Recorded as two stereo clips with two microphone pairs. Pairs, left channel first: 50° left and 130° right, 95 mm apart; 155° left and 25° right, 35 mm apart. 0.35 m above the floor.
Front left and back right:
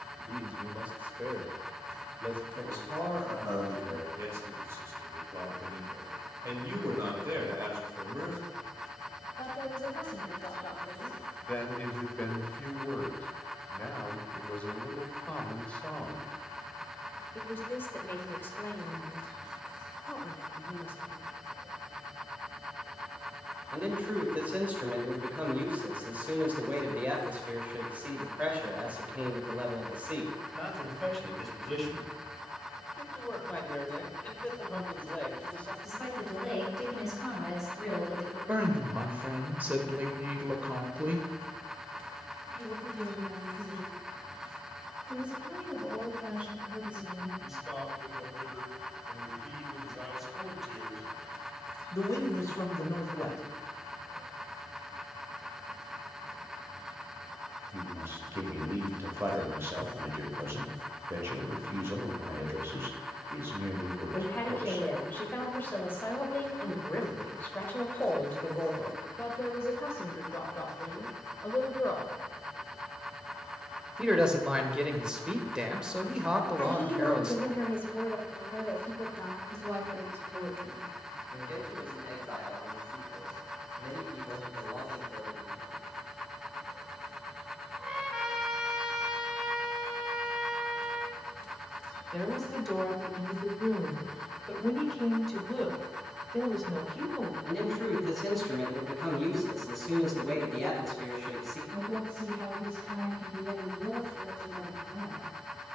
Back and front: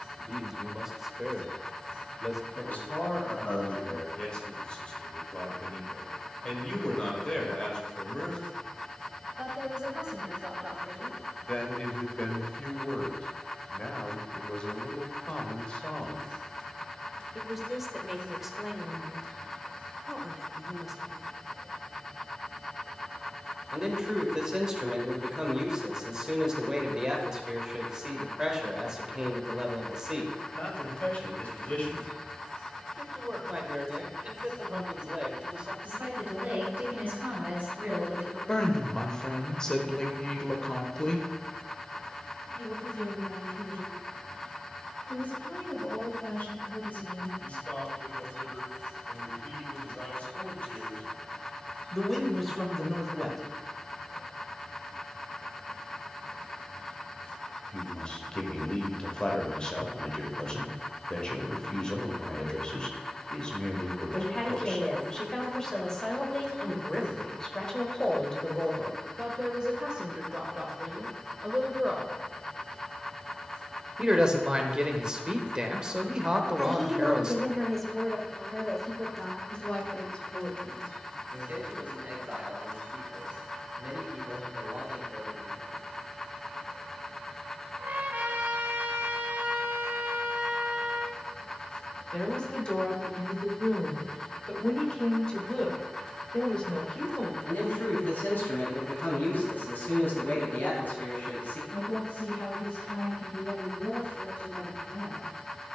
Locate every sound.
0.2 s a man speaking: 85° right, 0.9 m
2.5 s a man speaking: 170° right, 4 m
4.2 s a man speaking: 170° right, 1.6 m
9.4 s a woman speaking: 35° left, 1.7 m
11.4 s a man speaking: 115° left, 1.1 m
17.4 s a woman speaking: 50° left, 0.9 m
23.7 s a man speaking: 70° right, 1.3 m
30.5 s a man speaking: 140° left, 1.9 m
33.0 s a man speaking: 10° right, 1.3 m
35.8 s a woman speaking: 45° right, 4 m
38.5 s a woman speaking: 175° right, 0.8 m
42.5 s a woman speaking: 155° left, 2 m
47.4 s a man speaking: 140° left, 2.0 m
51.9 s a man speaking: 75° left, 1.0 m
57.7 s a man speaking: 165° right, 1.4 m
64.1 s a woman speaking: 95° left, 1.3 m
69.2 s a woman speaking: 15° left, 1.0 m
74.0 s a man speaking: 55° right, 0.9 m
76.6 s a woman speaking: 75° left, 1.0 m
79.5 s a woman speaking: 170° right, 1.4 m
81.3 s a man speaking: 60° right, 3 m
87.8 s a trumpet: 50° right, 1.0 m
92.1 s a woman speaking: 135° left, 1.3 m
97.5 s a man speaking: 140° left, 2.5 m
101.7 s a woman speaking: 160° left, 3 m